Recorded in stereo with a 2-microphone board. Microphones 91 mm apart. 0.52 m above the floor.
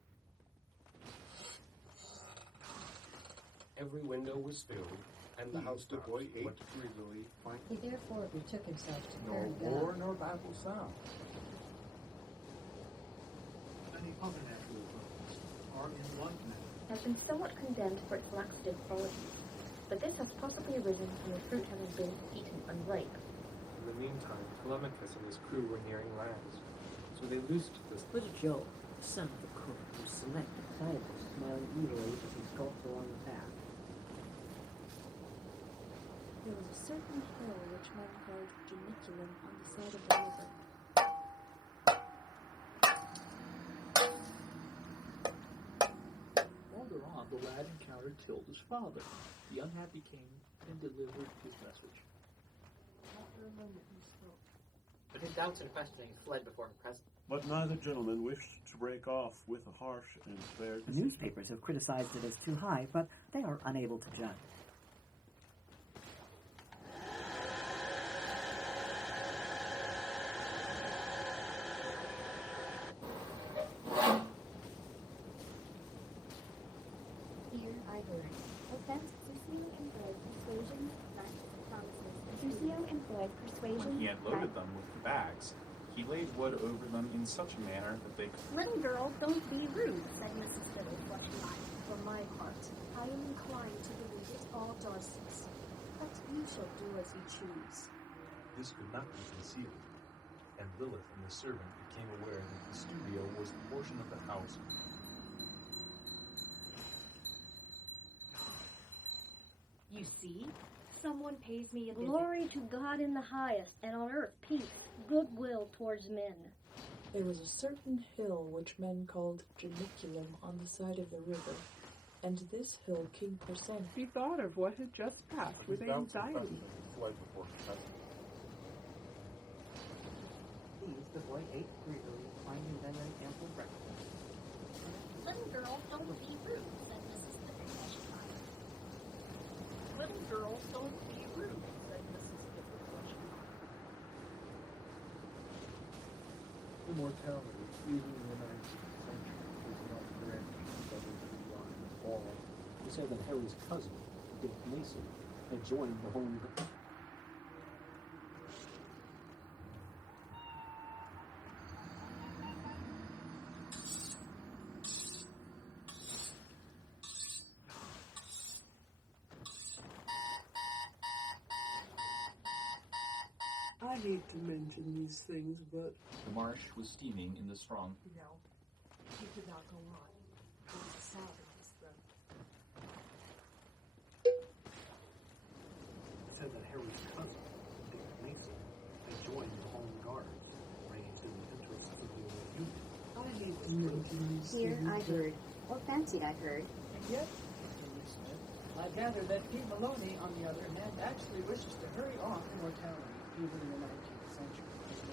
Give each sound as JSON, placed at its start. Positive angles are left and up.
{"t": 1.2, "sound": "a squeak", "side_deg": -80, "distance_m": 3.0}
{"t": 3.8, "sound": "a man speaking", "side_deg": -60, "distance_m": 2.0}
{"t": 5.5, "sound": "a man speaking", "side_deg": -60, "distance_m": 1.9}
{"t": 7.7, "sound": "a woman speaking", "side_deg": -65, "distance_m": 3.5}
{"t": 9.2, "sound": "a man speaking", "side_deg": -65, "distance_m": 3.5}
{"t": 13.9, "sound": "a man speaking", "side_deg": -70, "distance_m": 2.5}
{"t": 16.9, "sound": "a woman speaking", "side_deg": -10, "distance_m": 1.2}
{"t": 23.8, "sound": "a man speaking", "side_deg": -50, "distance_m": 1.6}
{"t": 28.1, "sound": "a woman speaking", "side_deg": 20, "distance_m": 0.7}
{"t": 30.7, "sound": "a man speaking", "side_deg": -30, "distance_m": 1.4}
{"t": 36.4, "sound": "a woman speaking", "side_deg": -55, "distance_m": 1.2}
{"t": 40.1, "sound": "tapping", "side_deg": -50, "distance_m": 0.6}
{"t": 46.7, "sound": "a man speaking", "side_deg": -50, "distance_m": 1.2}
{"t": 53.1, "sound": "a woman speaking", "side_deg": -70, "distance_m": 2.5}
{"t": 55.1, "sound": "a man speaking", "side_deg": -45, "distance_m": 1.6}
{"t": 57.3, "sound": "a man speaking", "side_deg": 30, "distance_m": 0.8}
{"t": 60.9, "sound": "a man speaking", "side_deg": -25, "distance_m": 0.7}
{"t": 66.6, "sound": "a hair dryer", "side_deg": -5, "distance_m": 1.0}
{"t": 73.0, "sound": "sawing", "side_deg": -60, "distance_m": 3.5}
{"t": 77.5, "sound": "a woman speaking", "side_deg": -55, "distance_m": 1.3}
{"t": 79.2, "sound": "a woman speaking", "side_deg": -55, "distance_m": 1.4}
{"t": 82.4, "sound": "a woman speaking", "side_deg": -5, "distance_m": 0.8}
{"t": 83.8, "sound": "a man speaking", "side_deg": -50, "distance_m": 1.5}
{"t": 88.5, "sound": "a woman speaking", "side_deg": 20, "distance_m": 0.7}
{"t": 91.9, "sound": "a woman speaking", "side_deg": -50, "distance_m": 3.0}
{"t": 98.5, "sound": "a man speaking", "side_deg": -50, "distance_m": 1.9}
{"t": 104.7, "sound": "a bell", "side_deg": -20, "distance_m": 1.2}
{"t": 109.9, "sound": "a woman speaking", "side_deg": 5, "distance_m": 1.0}
{"t": 111.9, "sound": "a woman speaking", "side_deg": 15, "distance_m": 0.7}
{"t": 117.1, "sound": "a woman speaking", "side_deg": -65, "distance_m": 1.5}
{"t": 124.0, "sound": "a woman speaking", "side_deg": -15, "distance_m": 0.8}
{"t": 125.6, "sound": "a man speaking", "side_deg": -60, "distance_m": 3.0}
{"t": 130.8, "sound": "a man speaking", "side_deg": -30, "distance_m": 1.4}
{"t": 135.2, "sound": "a woman speaking", "side_deg": -70, "distance_m": 3.5}
{"t": 139.9, "sound": "a woman speaking", "side_deg": 20, "distance_m": 0.7}
{"t": 146.9, "sound": "a man speaking", "side_deg": 20, "distance_m": 1.3}
{"t": 152.8, "sound": "a man speaking", "side_deg": -45, "distance_m": 3.5}
{"t": 156.6, "sound": "a snare drum", "side_deg": -30, "distance_m": 1.6}
{"t": 159.4, "sound": "a cat meowing", "side_deg": -70, "distance_m": 0.8}
{"t": 163.7, "sound": "cutlery clinking", "side_deg": -65, "distance_m": 3.5}
{"t": 170.1, "sound": "an alarm clock", "side_deg": -60, "distance_m": 1.2}
{"t": 173.8, "sound": "a woman speaking", "side_deg": -30, "distance_m": 1.3}
{"t": 176.2, "sound": "a man speaking", "side_deg": -65, "distance_m": 3.5}
{"t": 178.0, "sound": "a woman speaking", "side_deg": -45, "distance_m": 2.5}
{"t": 184.2, "sound": "a cowbell", "side_deg": -55, "distance_m": 0.5}
{"t": 186.3, "sound": "a man speaking", "side_deg": -30, "distance_m": 1.9}
{"t": 193.2, "sound": "a woman speaking", "side_deg": -40, "distance_m": 2.0}
{"t": 194.5, "sound": "a woman speaking", "side_deg": -35, "distance_m": 1.0}
{"t": 196.9, "sound": "a man speaking", "side_deg": -45, "distance_m": 1.6}
{"t": 202.5, "sound": "a man speaking", "side_deg": 0, "distance_m": 1.2}